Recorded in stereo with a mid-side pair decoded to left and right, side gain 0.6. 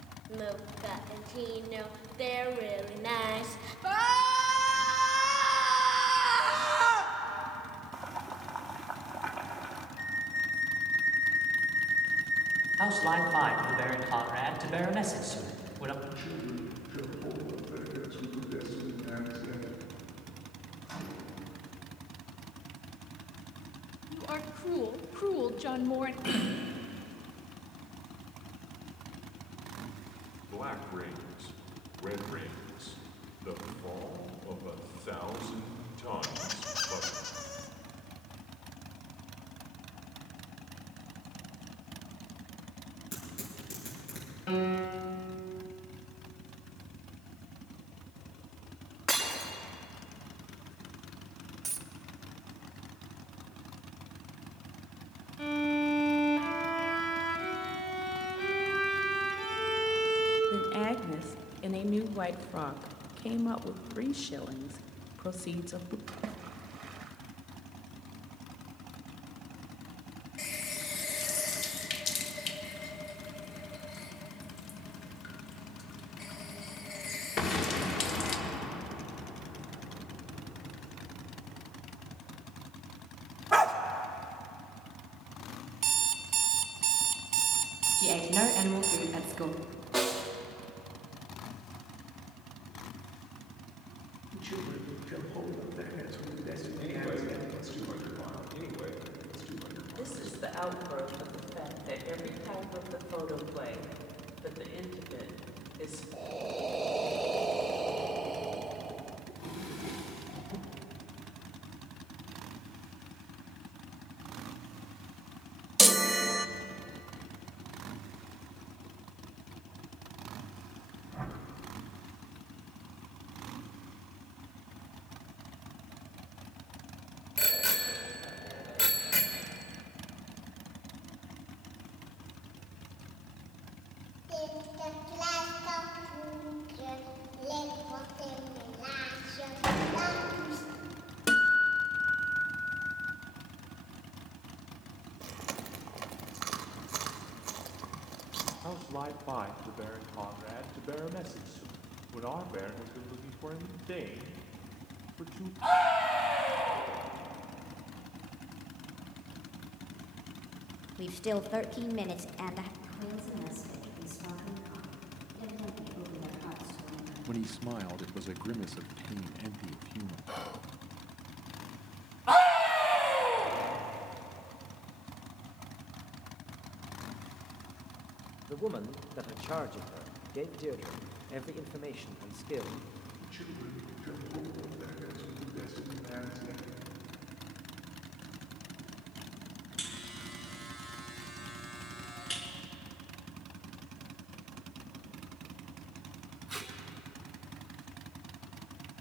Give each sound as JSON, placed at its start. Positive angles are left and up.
{"t": 0.3, "sound": "singing", "azimuth_deg": -35, "distance_m": 1.1}
{"t": 3.8, "sound": "a shout", "azimuth_deg": -15, "distance_m": 1.6}
{"t": 7.9, "sound": "boiling", "azimuth_deg": 5, "distance_m": 2.0}
{"t": 10.0, "sound": "a flute", "azimuth_deg": 65, "distance_m": 5.0}
{"t": 12.8, "sound": "a man speaking", "azimuth_deg": -10, "distance_m": 4.0}
{"t": 16.0, "sound": "a man speaking", "azimuth_deg": 50, "distance_m": 7.5}
{"t": 20.8, "sound": "a microwave", "azimuth_deg": 15, "distance_m": 6.0}
{"t": 24.1, "sound": "a woman speaking", "azimuth_deg": 50, "distance_m": 1.0}
{"t": 26.2, "sound": "throat clearing", "azimuth_deg": 60, "distance_m": 4.0}
{"t": 30.5, "sound": "a man speaking", "azimuth_deg": 45, "distance_m": 3.0}
{"t": 36.2, "sound": "a squeak", "azimuth_deg": 45, "distance_m": 1.0}
{"t": 43.1, "sound": "tearing paper", "azimuth_deg": 40, "distance_m": 7.0}
{"t": 44.5, "sound": "a piano", "azimuth_deg": 70, "distance_m": 2.5}
{"t": 49.1, "sound": "breaking glass", "azimuth_deg": 30, "distance_m": 6.5}
{"t": 51.6, "sound": "a dropped coin", "azimuth_deg": -20, "distance_m": 1.0}
{"t": 55.4, "sound": "a violin", "azimuth_deg": 15, "distance_m": 3.0}
{"t": 60.5, "sound": "a woman speaking", "azimuth_deg": 30, "distance_m": 1.0}
{"t": 66.1, "sound": "a splash", "azimuth_deg": -40, "distance_m": 1.0}
{"t": 70.4, "sound": "a running tap", "azimuth_deg": 50, "distance_m": 1.2}
{"t": 77.4, "sound": "an explosion", "azimuth_deg": 40, "distance_m": 1.9}
{"t": 83.5, "sound": "a dog barking", "azimuth_deg": -5, "distance_m": 1.3}
{"t": 85.8, "sound": "an alarm clock", "azimuth_deg": -55, "distance_m": 1.0}
{"t": 88.0, "sound": "a woman speaking", "azimuth_deg": -35, "distance_m": 1.4}
{"t": 89.9, "sound": "a snare drum", "azimuth_deg": 10, "distance_m": 1.9}
{"t": 94.3, "sound": "a man speaking", "azimuth_deg": 30, "distance_m": 6.0}
{"t": 96.8, "sound": "a man speaking", "azimuth_deg": 30, "distance_m": 6.0}
{"t": 98.5, "sound": "a man speaking", "azimuth_deg": 30, "distance_m": 3.5}
{"t": 100.0, "sound": "a woman speaking", "azimuth_deg": 35, "distance_m": 5.5}
{"t": 106.1, "sound": "breathing", "azimuth_deg": -10, "distance_m": 1.0}
{"t": 109.3, "sound": "a drawer", "azimuth_deg": 65, "distance_m": 4.5}
{"t": 115.8, "sound": "a chime", "azimuth_deg": 0, "distance_m": 0.6}
{"t": 121.1, "sound": "a whoosh", "azimuth_deg": -10, "distance_m": 5.0}
{"t": 127.4, "sound": "a bicycle bell", "azimuth_deg": 15, "distance_m": 2.5}
{"t": 134.3, "sound": "singing", "azimuth_deg": 15, "distance_m": 5.0}
{"t": 139.6, "sound": "a door slam", "azimuth_deg": 15, "distance_m": 6.0}
{"t": 141.3, "sound": "a guitar", "azimuth_deg": 20, "distance_m": 0.9}
{"t": 145.2, "sound": "chewing", "azimuth_deg": -50, "distance_m": 0.8}
{"t": 148.6, "sound": "a man speaking", "azimuth_deg": -5, "distance_m": 0.9}
{"t": 155.6, "sound": "a scream", "azimuth_deg": 20, "distance_m": 5.5}
{"t": 161.0, "sound": "a woman speaking", "azimuth_deg": 25, "distance_m": 0.9}
{"t": 162.8, "sound": "a woman speaking", "azimuth_deg": 65, "distance_m": 6.5}
{"t": 167.3, "sound": "a man speaking", "azimuth_deg": -10, "distance_m": 0.6}
{"t": 170.3, "sound": "whispering", "azimuth_deg": 15, "distance_m": 0.8}
{"t": 172.3, "sound": "a scream", "azimuth_deg": 25, "distance_m": 1.6}
{"t": 178.5, "sound": "a man speaking", "azimuth_deg": 20, "distance_m": 0.9}
{"t": 183.2, "sound": "a man speaking", "azimuth_deg": 35, "distance_m": 6.0}
{"t": 189.8, "sound": "a buzzer", "azimuth_deg": 20, "distance_m": 5.5}
{"t": 196.5, "sound": "tape being pulled", "azimuth_deg": 10, "distance_m": 4.0}